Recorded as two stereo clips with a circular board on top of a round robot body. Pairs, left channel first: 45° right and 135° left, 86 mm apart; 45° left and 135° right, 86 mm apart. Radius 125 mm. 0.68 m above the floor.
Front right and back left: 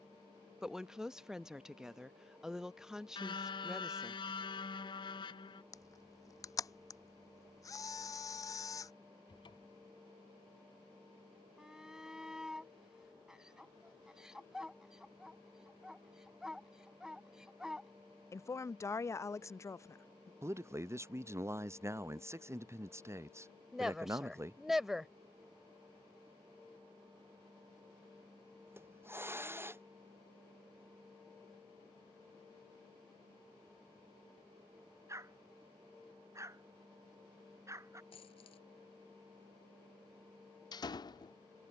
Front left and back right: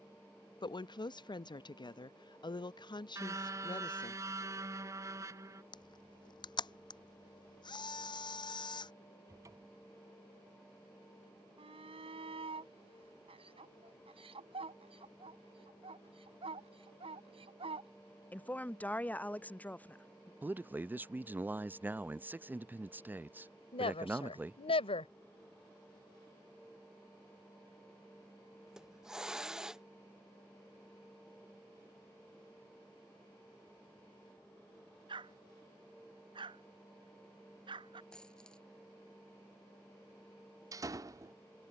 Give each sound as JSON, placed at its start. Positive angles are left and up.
{"t": 0.6, "sound": "a woman speaking", "azimuth_deg": 55}
{"t": 3.1, "sound": "a car horn", "azimuth_deg": -80}
{"t": 5.7, "sound": "a camera shutter", "azimuth_deg": 10}
{"t": 9.3, "sound": "a cupboard door", "azimuth_deg": -80}
{"t": 11.6, "sound": "a shout", "azimuth_deg": -140}
{"t": 18.3, "sound": "a woman speaking", "azimuth_deg": -15}
{"t": 20.4, "sound": "a man speaking", "azimuth_deg": 170}
{"t": 23.7, "sound": "a woman speaking", "azimuth_deg": 50}
{"t": 28.7, "sound": "a hiss", "azimuth_deg": 150}
{"t": 35.1, "sound": "a dog barking", "azimuth_deg": -165}
{"t": 38.1, "sound": "a dropped coin", "azimuth_deg": -35}
{"t": 40.7, "sound": "a door slam", "azimuth_deg": -85}